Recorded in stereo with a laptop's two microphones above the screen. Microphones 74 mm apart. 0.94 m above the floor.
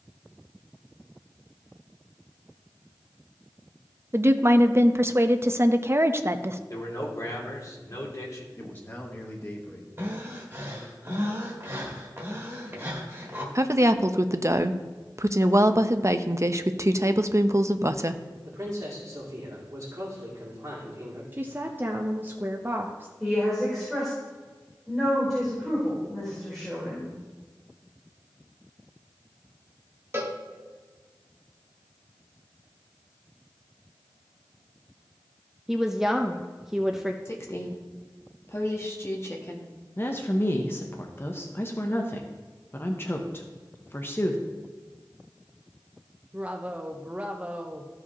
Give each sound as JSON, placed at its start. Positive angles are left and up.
{"t": 4.1, "sound": "a woman speaking", "side_deg": -35, "distance_m": 0.6}
{"t": 6.7, "sound": "a man speaking", "side_deg": 50, "distance_m": 2.0}
{"t": 8.6, "sound": "a man speaking", "side_deg": 25, "distance_m": 1.0}
{"t": 10.0, "sound": "breathing", "side_deg": -35, "distance_m": 1.2}
{"t": 13.6, "sound": "a woman speaking", "side_deg": -40, "distance_m": 0.6}
{"t": 18.4, "sound": "a man speaking", "side_deg": -45, "distance_m": 2.5}
{"t": 21.3, "sound": "a woman speaking", "side_deg": -25, "distance_m": 0.6}
{"t": 23.2, "sound": "a woman speaking", "side_deg": 5, "distance_m": 3.5}
{"t": 30.1, "sound": "a cowbell", "side_deg": -35, "distance_m": 1.6}
{"t": 35.7, "sound": "a woman speaking", "side_deg": -5, "distance_m": 0.5}
{"t": 37.2, "sound": "a woman speaking", "side_deg": 40, "distance_m": 1.6}
{"t": 40.0, "sound": "a woman speaking", "side_deg": 30, "distance_m": 0.6}
{"t": 46.3, "sound": "a woman speaking", "side_deg": -20, "distance_m": 0.5}